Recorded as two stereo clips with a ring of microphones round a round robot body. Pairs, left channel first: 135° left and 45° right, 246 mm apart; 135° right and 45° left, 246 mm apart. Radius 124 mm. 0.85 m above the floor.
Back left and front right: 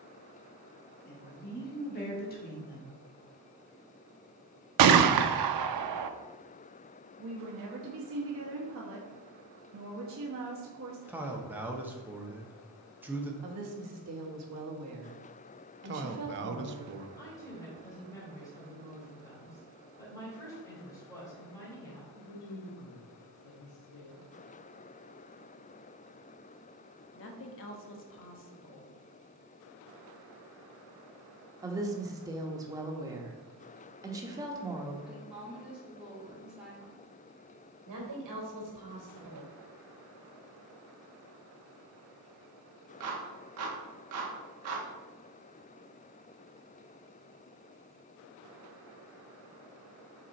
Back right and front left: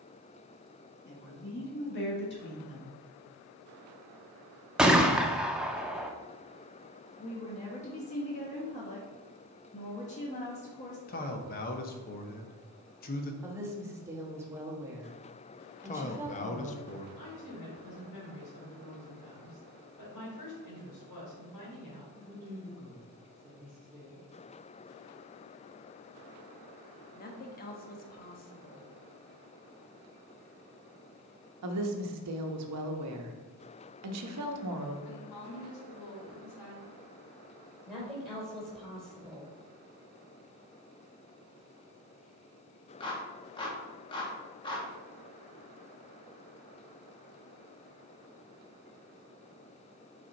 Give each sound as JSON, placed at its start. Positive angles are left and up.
{"t": 1.1, "sound": "a woman speaking", "azimuth_deg": -175, "distance_m": 1.7}
{"t": 4.8, "sound": "a gunshot", "azimuth_deg": -40, "distance_m": 0.5}
{"t": 7.2, "sound": "a woman speaking", "azimuth_deg": -75, "distance_m": 1.0}
{"t": 11.1, "sound": "a man speaking", "azimuth_deg": -125, "distance_m": 0.8}
{"t": 13.4, "sound": "a woman speaking", "azimuth_deg": -35, "distance_m": 1.2}
{"t": 15.8, "sound": "a man speaking", "azimuth_deg": -80, "distance_m": 0.6}
{"t": 17.2, "sound": "a woman speaking", "azimuth_deg": -150, "distance_m": 2.5}
{"t": 22.1, "sound": "a woman speaking", "azimuth_deg": 125, "distance_m": 1.5}
{"t": 27.1, "sound": "a woman speaking", "azimuth_deg": 170, "distance_m": 1.0}
{"t": 31.6, "sound": "a woman speaking", "azimuth_deg": 30, "distance_m": 0.9}
{"t": 35.0, "sound": "a woman speaking", "azimuth_deg": -130, "distance_m": 2.5}
{"t": 37.9, "sound": "a woman speaking", "azimuth_deg": -45, "distance_m": 3.0}
{"t": 43.0, "sound": "a clap", "azimuth_deg": -65, "distance_m": 1.4}